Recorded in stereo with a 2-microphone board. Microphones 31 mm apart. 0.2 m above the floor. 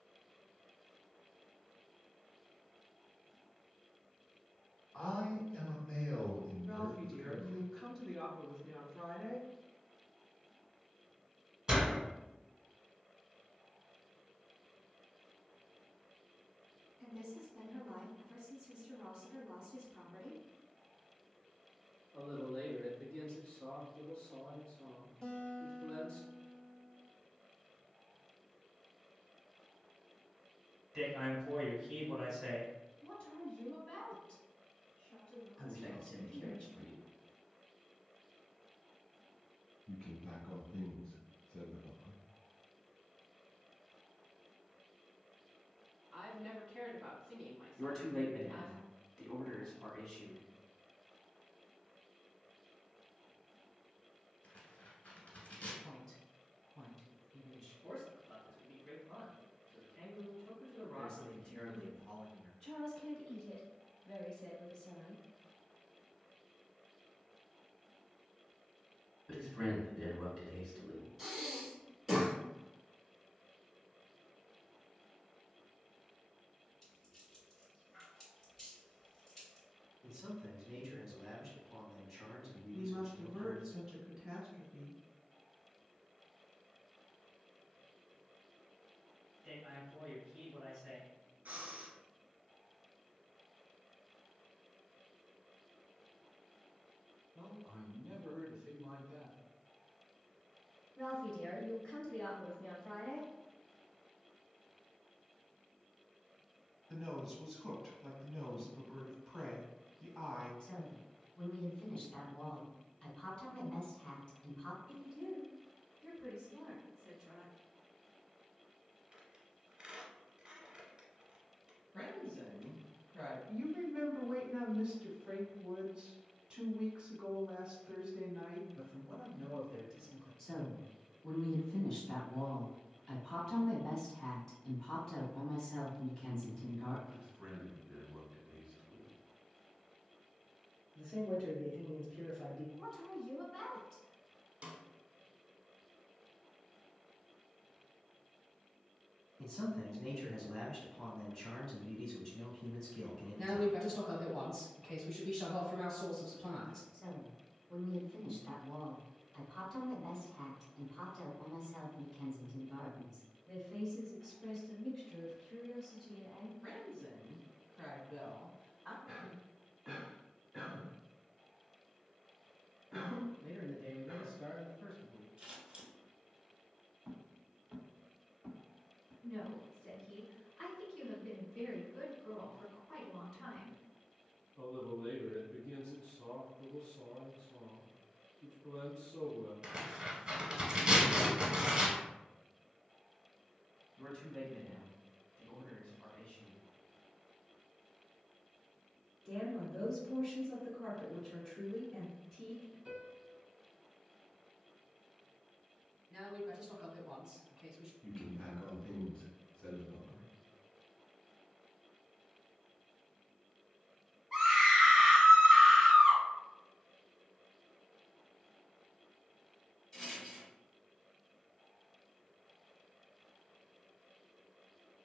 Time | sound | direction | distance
4.9 | a man speaking | 25° left (ahead or behind) | 1.9 m
6.6 | a woman speaking | 10° left (ahead or behind) | 1.6 m
11.7 | a door slam | 15° right (ahead or behind) | 2.0 m
17.0 | a woman speaking | 15° right (ahead or behind) | 1.8 m
22.1 | a man speaking | 20° left (ahead or behind) | 1.2 m
25.2 | a guitar | 20° left (ahead or behind) | 0.9 m
30.9 | a man speaking | 20° right (ahead or behind) | 1.0 m
33.0 | a woman speaking | 30° left (ahead or behind) | 1.1 m
35.6 | a man speaking | 25° left (ahead or behind) | 1.4 m
39.9 | a man speaking | 15° left (ahead or behind) | 1.0 m
46.1 | a woman speaking | 5° right (ahead or behind) | 1.8 m
47.8 | a man speaking | 15° left (ahead or behind) | 1.2 m
54.4 | tearing paper | 55° left (ahead or behind) | 1.1 m
55.8 | a woman speaking | 5° left (ahead or behind) | 1.5 m
57.8 | a man speaking | 25° left (ahead or behind) | 1.8 m
61.0 | a man speaking | 25° left (ahead or behind) | 1.2 m
62.6 | a woman speaking | 25° left (ahead or behind) | 1.1 m
69.3 | a man speaking | 20° left (ahead or behind) | 1.7 m
71.2 | breathing | centre (ahead or behind) | 1.5 m
76.8 | a rattle | 15° left (ahead or behind) | 1.9 m
80.0 | a man speaking | 5° right (ahead or behind) | 1.1 m
82.7 | a woman speaking | 20° right (ahead or behind) | 1.4 m
89.4 | a man speaking | 10° right (ahead or behind) | 1.3 m
91.5 | breathing | 70° right (ahead or behind) | 0.6 m
97.3 | a man speaking | 30° right (ahead or behind) | 1.0 m
101.0 | a woman speaking | 25° left (ahead or behind) | 1.2 m
106.9 | a man speaking | 5° left (ahead or behind) | 1.2 m
110.6 | a woman speaking | 30° left (ahead or behind) | 1.7 m
114.9 | a woman speaking | 15° right (ahead or behind) | 1.0 m
119.1 | a squeak | 35° right (ahead or behind) | 0.8 m
121.9 | a woman speaking | 30° left (ahead or behind) | 1.8 m
123.5 | a woman speaking | 20° right (ahead or behind) | 1.3 m
128.8 | a man speaking | 10° right (ahead or behind) | 2.0 m
130.4 | a woman speaking | 15° left (ahead or behind) | 1.0 m
137.1 | a man speaking | 30° right (ahead or behind) | 1.2 m
140.9 | a man speaking | 15° left (ahead or behind) | 1.6 m
142.8 | a woman speaking | 20° left (ahead or behind) | 1.3 m
144.6 | a snare drum | 50° right (ahead or behind) | 0.5 m
149.4 | a man speaking | 15° left (ahead or behind) | 1.1 m
153.4 | a man speaking | 5° left (ahead or behind) | 1.0 m
156.9 | a woman speaking | 10° right (ahead or behind) | 1.9 m
163.5 | a woman speaking | centre (ahead or behind) | 1.3 m
166.6 | a woman speaking | 20° left (ahead or behind) | 1.4 m
169.1 | a cough | 10° right (ahead or behind) | 1.0 m
173.4 | a man speaking | 20° left (ahead or behind) | 1.1 m
175.4 | scissors | 30° right (ahead or behind) | 0.9 m
177.1 | footsteps | 35° right (ahead or behind) | 1.1 m
179.2 | a woman speaking | 20° left (ahead or behind) | 1.7 m
184.6 | a man speaking | 20° left (ahead or behind) | 1.3 m
189.6 | tearing paper | 35° right (ahead or behind) | 0.8 m
194.0 | a man speaking | 30° left (ahead or behind) | 1.7 m
199.2 | a woman speaking | 15° left (ahead or behind) | 1.6 m
202.8 | a piano | 15° right (ahead or behind) | 1.8 m
206.1 | a man speaking | 30° right (ahead or behind) | 1.1 m
208.0 | a man speaking | 30° left (ahead or behind) | 1.4 m
214.3 | a scream | 15° right (ahead or behind) | 1.3 m
219.9 | a rattle | 20° left (ahead or behind) | 1.7 m